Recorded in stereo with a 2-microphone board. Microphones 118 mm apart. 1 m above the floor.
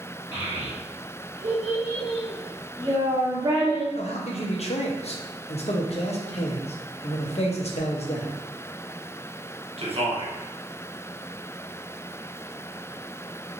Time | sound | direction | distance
0.3 | a child speaking | 35° right (ahead or behind) | 0.7 m
4.0 | a man speaking | 65° left (ahead or behind) | 0.6 m
9.8 | a man speaking | 55° right (ahead or behind) | 0.7 m